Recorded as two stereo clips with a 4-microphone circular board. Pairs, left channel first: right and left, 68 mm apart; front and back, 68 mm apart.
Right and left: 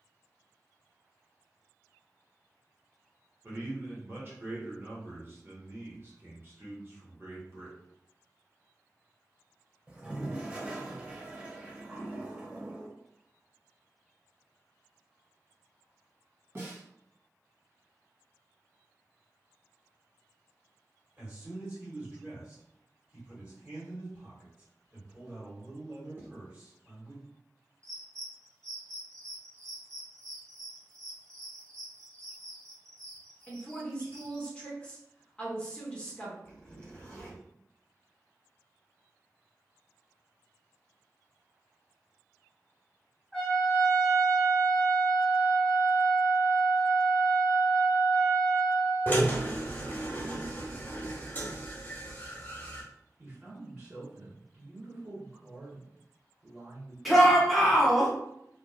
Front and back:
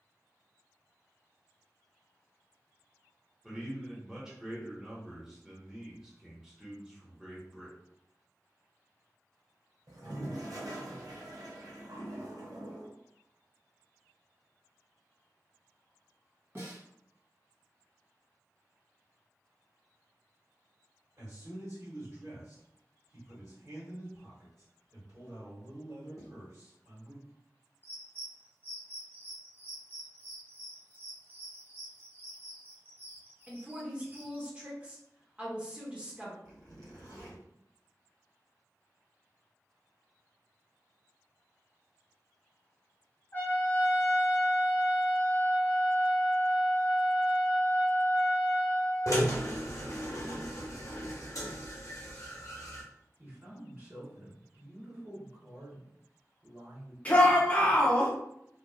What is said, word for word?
But even in much greater numbers than these came students from Great Britain. As soon as he was dressed, he put his hand in his pocket and pulled out a little leather purse on which And for these fools' tricks, I will soon discover. He found himself in a beautiful garden lined with... Come on!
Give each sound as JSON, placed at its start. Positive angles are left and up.
{"t": 3.4, "sound": "a man speaking", "azimuth_deg": 100, "distance_m": 1.1}
{"t": 9.9, "sound": "a toilet flushing", "azimuth_deg": 160, "distance_m": 0.6}
{"t": 16.6, "sound": "a snare drum", "azimuth_deg": 135, "distance_m": 1.5}
{"t": 21.2, "sound": "a man speaking", "azimuth_deg": 155, "distance_m": 2.0}
{"t": 26.2, "sound": "footsteps", "azimuth_deg": 150, "distance_m": 1.4}
{"t": 27.8, "sound": "a bird", "azimuth_deg": 120, "distance_m": 0.7}
{"t": 33.5, "sound": "a woman speaking", "azimuth_deg": -135, "distance_m": 0.8}
{"t": 36.4, "sound": "a zipper", "azimuth_deg": -160, "distance_m": 1.7}
{"t": 43.3, "sound": "a trumpet", "azimuth_deg": -15, "distance_m": 1.4}
{"t": 49.1, "sound": "a drill", "azimuth_deg": -30, "distance_m": 0.7}
{"t": 53.2, "sound": "a man speaking", "azimuth_deg": 160, "distance_m": 1.7}
{"t": 57.0, "sound": "a shout", "azimuth_deg": 0, "distance_m": 0.8}